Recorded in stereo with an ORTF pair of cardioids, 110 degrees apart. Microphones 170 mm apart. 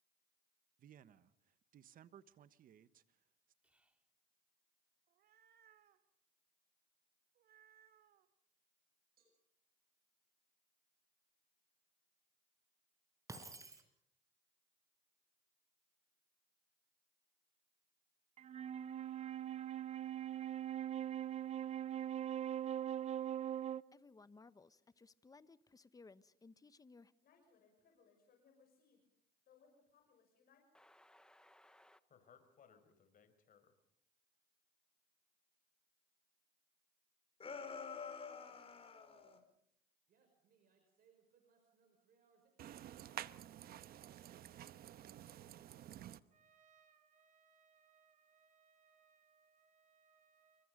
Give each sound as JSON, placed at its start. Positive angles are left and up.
{"t": 0.8, "sound": "a man speaking", "azimuth_deg": -55, "distance_m": 1.3}
{"t": 3.6, "sound": "whispering", "azimuth_deg": -5, "distance_m": 2.5}
{"t": 5.1, "sound": "a cat meowing", "azimuth_deg": -65, "distance_m": 2.0}
{"t": 9.2, "sound": "a cowbell", "azimuth_deg": -60, "distance_m": 8.0}
{"t": 13.3, "sound": "breaking glass", "azimuth_deg": -20, "distance_m": 4.5}
{"t": 18.4, "sound": "a flute", "azimuth_deg": -40, "distance_m": 0.6}
{"t": 23.9, "sound": "a woman speaking", "azimuth_deg": 20, "distance_m": 0.9}
{"t": 27.2, "sound": "a woman speaking", "azimuth_deg": 60, "distance_m": 6.0}
{"t": 30.8, "sound": "an explosion", "azimuth_deg": 5, "distance_m": 1.1}
{"t": 32.1, "sound": "a man speaking", "azimuth_deg": 50, "distance_m": 5.0}
{"t": 37.4, "sound": "a shout", "azimuth_deg": 35, "distance_m": 5.0}
{"t": 40.1, "sound": "a man speaking", "azimuth_deg": -60, "distance_m": 6.0}
{"t": 42.6, "sound": "ticking", "azimuth_deg": -60, "distance_m": 1.0}
{"t": 46.3, "sound": "a trumpet", "azimuth_deg": -45, "distance_m": 3.5}